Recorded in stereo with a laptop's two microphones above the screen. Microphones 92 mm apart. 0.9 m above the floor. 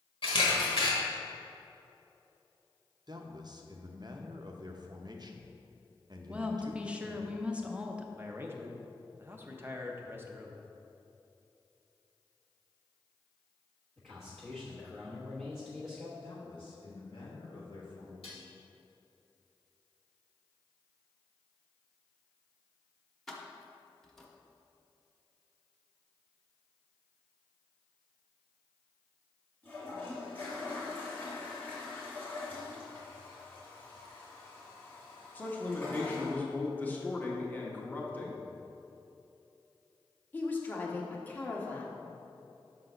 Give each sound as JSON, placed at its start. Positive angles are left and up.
{"t": 0.2, "sound": "a camera shutter", "side_deg": 65, "distance_m": 1.4}
{"t": 3.1, "sound": "a man speaking", "side_deg": -45, "distance_m": 0.6}
{"t": 6.3, "sound": "a woman speaking", "side_deg": -15, "distance_m": 0.6}
{"t": 8.2, "sound": "a man speaking", "side_deg": -25, "distance_m": 0.6}
{"t": 14.0, "sound": "a man speaking", "side_deg": 5, "distance_m": 1.2}
{"t": 16.2, "sound": "a man speaking", "side_deg": 60, "distance_m": 1.7}
{"t": 18.2, "sound": "dishes clattering", "side_deg": 90, "distance_m": 1.3}
{"t": 23.3, "sound": "keys jangling", "side_deg": 5, "distance_m": 1.1}
{"t": 29.6, "sound": "a toilet flushing", "side_deg": 25, "distance_m": 1.7}
{"t": 35.4, "sound": "a man speaking", "side_deg": 15, "distance_m": 1.2}
{"t": 40.3, "sound": "a woman speaking", "side_deg": 20, "distance_m": 1.2}